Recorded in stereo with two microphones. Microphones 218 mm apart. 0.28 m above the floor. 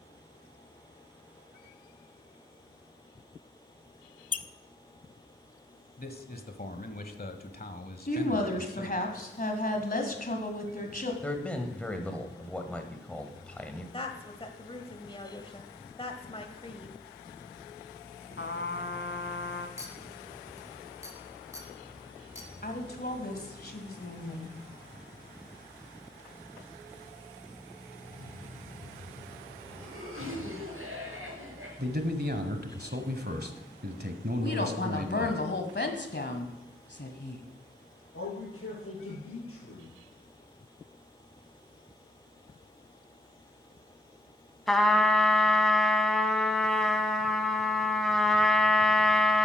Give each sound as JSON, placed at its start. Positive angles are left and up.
{"t": 4.3, "sound": "a squeak", "side_deg": 40, "distance_m": 0.6}
{"t": 6.0, "sound": "a man speaking", "side_deg": 45, "distance_m": 1.2}
{"t": 8.1, "sound": "a woman speaking", "side_deg": 40, "distance_m": 1.9}
{"t": 11.2, "sound": "a man speaking", "side_deg": 5, "distance_m": 1.4}
{"t": 13.9, "sound": "a woman speaking", "side_deg": 25, "distance_m": 1.3}
{"t": 18.4, "sound": "a trumpet", "side_deg": 65, "distance_m": 1.0}
{"t": 19.8, "sound": "a clink", "side_deg": -15, "distance_m": 1.6}
{"t": 22.6, "sound": "a woman speaking", "side_deg": 45, "distance_m": 1.8}
{"t": 28.0, "sound": "a cough", "side_deg": -70, "distance_m": 5.5}
{"t": 31.8, "sound": "a man speaking", "side_deg": -50, "distance_m": 1.3}
{"t": 34.4, "sound": "a woman speaking", "side_deg": 55, "distance_m": 1.6}
{"t": 38.1, "sound": "a man speaking", "side_deg": 80, "distance_m": 6.0}
{"t": 44.7, "sound": "a trumpet", "side_deg": 0, "distance_m": 0.9}